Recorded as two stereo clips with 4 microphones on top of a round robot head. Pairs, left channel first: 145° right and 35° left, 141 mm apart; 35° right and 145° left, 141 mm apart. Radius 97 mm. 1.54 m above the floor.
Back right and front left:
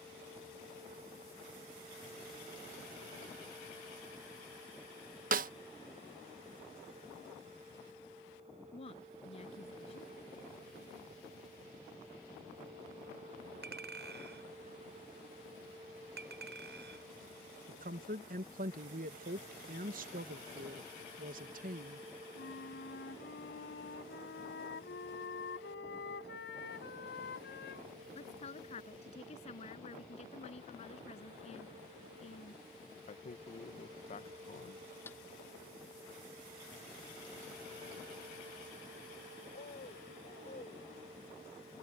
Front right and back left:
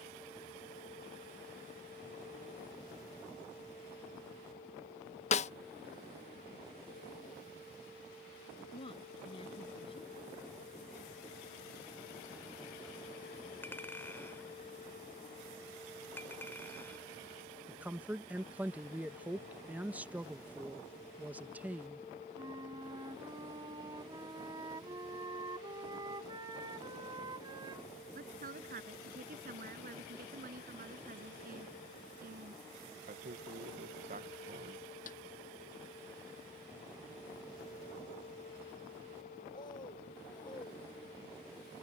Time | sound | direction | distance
5.3 | a snare drum | 5° left | ?
8.7 | a woman speaking | 90° right | ?
13.6 | a clink | 40° left | ?
17.7 | a woman speaking | 65° left | ?
22.4 | a flute | 150° right | ?
28.1 | a woman speaking | 170° left | ?
33.1 | a man speaking | 175° left | ?
35.1 | a snare drum | 65° right | ?
39.5 | a bird | 95° right | ?